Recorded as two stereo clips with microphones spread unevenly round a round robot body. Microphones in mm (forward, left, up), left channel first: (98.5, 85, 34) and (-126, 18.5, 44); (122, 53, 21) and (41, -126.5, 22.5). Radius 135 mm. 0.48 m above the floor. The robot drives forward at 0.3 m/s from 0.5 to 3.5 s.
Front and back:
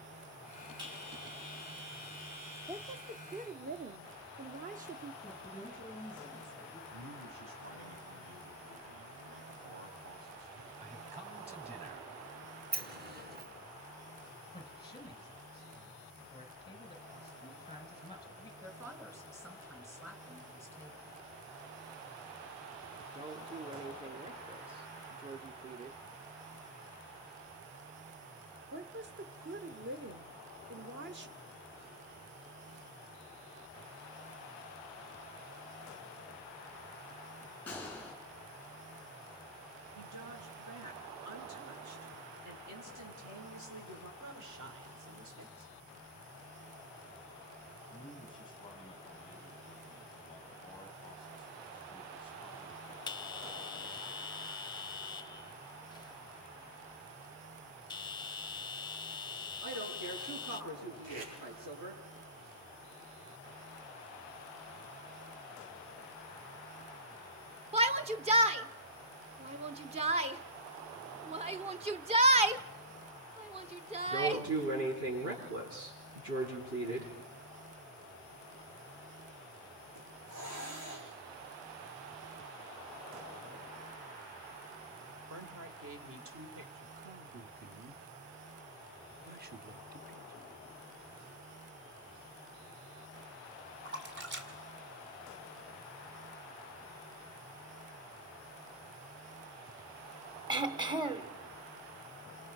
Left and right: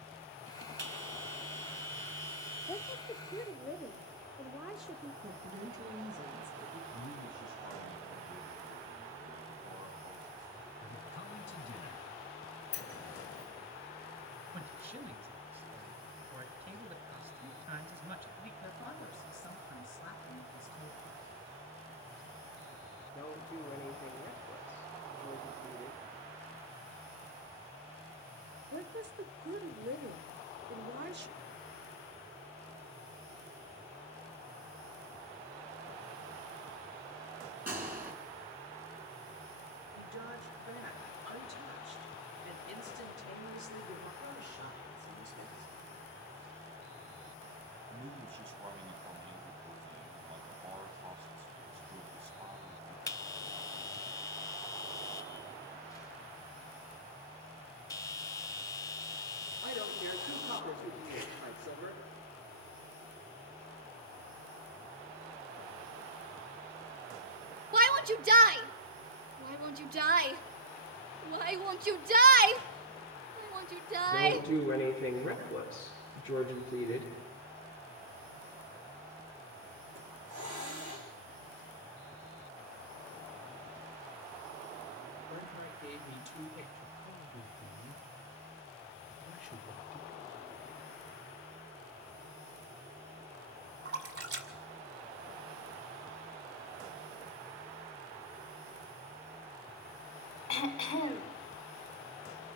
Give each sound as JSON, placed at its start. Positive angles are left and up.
{"t": 0.8, "sound": "a bell", "azimuth_deg": -90, "distance_m": 5.5}
{"t": 2.7, "sound": "a woman speaking", "azimuth_deg": 145, "distance_m": 0.8}
{"t": 5.2, "sound": "a woman speaking", "azimuth_deg": -65, "distance_m": 7.5}
{"t": 6.9, "sound": "a man speaking", "azimuth_deg": 175, "distance_m": 4.0}
{"t": 10.8, "sound": "a man speaking", "azimuth_deg": 135, "distance_m": 4.5}
{"t": 12.7, "sound": "a sliding door", "azimuth_deg": 150, "distance_m": 1.4}
{"t": 14.5, "sound": "a man speaking", "azimuth_deg": -55, "distance_m": 2.5}
{"t": 18.6, "sound": "a woman speaking", "azimuth_deg": 120, "distance_m": 2.5}
{"t": 23.1, "sound": "a woman speaking", "azimuth_deg": 140, "distance_m": 0.8}
{"t": 28.7, "sound": "a woman speaking", "azimuth_deg": -130, "distance_m": 1.1}
{"t": 37.7, "sound": "a gunshot", "azimuth_deg": -65, "distance_m": 4.0}
{"t": 40.0, "sound": "a woman speaking", "azimuth_deg": -155, "distance_m": 6.5}
{"t": 44.2, "sound": "a man speaking", "azimuth_deg": -165, "distance_m": 2.5}
{"t": 47.9, "sound": "a man speaking", "azimuth_deg": -55, "distance_m": 3.5}
{"t": 53.1, "sound": "a bell", "azimuth_deg": 30, "distance_m": 0.6}
{"t": 59.6, "sound": "a man speaking", "azimuth_deg": -160, "distance_m": 8.5}
{"t": 61.0, "sound": "tape being pulled", "azimuth_deg": -175, "distance_m": 8.5}
{"t": 67.7, "sound": "a shout", "azimuth_deg": -105, "distance_m": 0.9}
{"t": 74.1, "sound": "a woman speaking", "azimuth_deg": -175, "distance_m": 8.5}
{"t": 80.0, "sound": "a hiss", "azimuth_deg": -130, "distance_m": 6.0}
{"t": 85.3, "sound": "a woman speaking", "azimuth_deg": -170, "distance_m": 2.5}
{"t": 87.0, "sound": "a man speaking", "azimuth_deg": 160, "distance_m": 1.1}
{"t": 93.8, "sound": "a splash", "azimuth_deg": -125, "distance_m": 2.0}
{"t": 100.5, "sound": "throat clearing", "azimuth_deg": 125, "distance_m": 1.3}